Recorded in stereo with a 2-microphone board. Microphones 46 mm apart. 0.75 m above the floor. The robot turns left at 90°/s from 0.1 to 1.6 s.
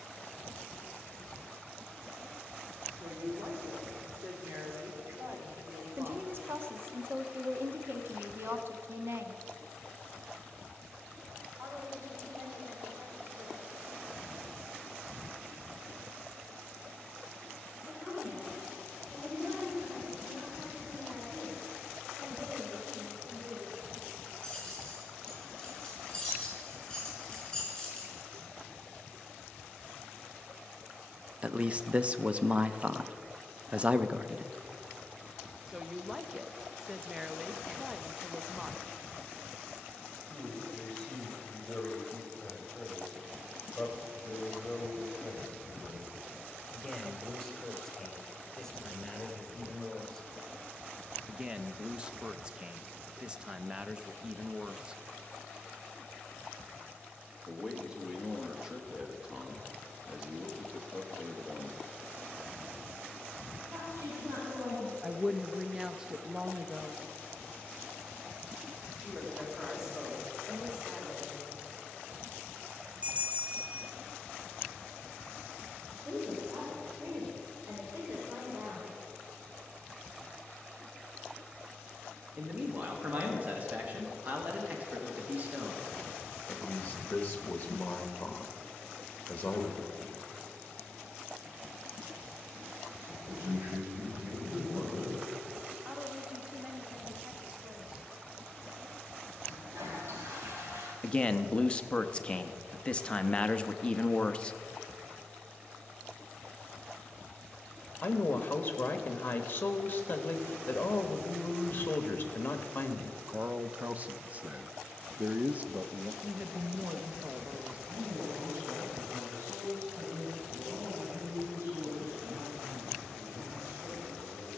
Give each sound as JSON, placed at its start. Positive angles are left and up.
{"t": 3.0, "sound": "a woman speaking", "side_deg": -65, "distance_m": 2.5}
{"t": 6.0, "sound": "a woman speaking", "side_deg": -50, "distance_m": 1.1}
{"t": 11.6, "sound": "a woman speaking", "side_deg": -60, "distance_m": 3.0}
{"t": 17.9, "sound": "a woman speaking", "side_deg": -50, "distance_m": 3.5}
{"t": 24.4, "sound": "keys jangling", "side_deg": 15, "distance_m": 5.0}
{"t": 31.4, "sound": "a man speaking", "side_deg": -30, "distance_m": 0.5}
{"t": 35.7, "sound": "a woman speaking", "side_deg": -10, "distance_m": 0.6}
{"t": 40.3, "sound": "a man speaking", "side_deg": 15, "distance_m": 2.5}
{"t": 46.7, "sound": "a man speaking", "side_deg": 5, "distance_m": 3.0}
{"t": 51.3, "sound": "a man speaking", "side_deg": -20, "distance_m": 0.5}
{"t": 57.5, "sound": "a man speaking", "side_deg": -15, "distance_m": 1.5}
{"t": 63.7, "sound": "a woman speaking", "side_deg": -75, "distance_m": 5.5}
{"t": 65.0, "sound": "a woman speaking", "side_deg": -15, "distance_m": 0.6}
{"t": 69.0, "sound": "a man speaking", "side_deg": -10, "distance_m": 3.0}
{"t": 73.0, "sound": "a bell", "side_deg": -30, "distance_m": 1.0}
{"t": 75.9, "sound": "a woman speaking", "side_deg": -40, "distance_m": 2.5}
{"t": 82.4, "sound": "a man speaking", "side_deg": -35, "distance_m": 1.4}
{"t": 86.5, "sound": "a man speaking", "side_deg": 25, "distance_m": 1.2}
{"t": 93.0, "sound": "a man speaking", "side_deg": -50, "distance_m": 4.0}
{"t": 95.8, "sound": "a woman speaking", "side_deg": -15, "distance_m": 1.7}
{"t": 99.5, "sound": "a toilet flushing", "side_deg": -70, "distance_m": 3.0}
{"t": 101.0, "sound": "a man speaking", "side_deg": 20, "distance_m": 0.6}
{"t": 108.0, "sound": "a woman speaking", "side_deg": 40, "distance_m": 1.0}
{"t": 113.3, "sound": "a man speaking", "side_deg": -35, "distance_m": 0.5}
{"t": 116.2, "sound": "a woman speaking", "side_deg": -30, "distance_m": 1.0}
{"t": 117.9, "sound": "a woman speaking", "side_deg": -55, "distance_m": 6.0}
{"t": 123.2, "sound": "a man speaking", "side_deg": -40, "distance_m": 5.5}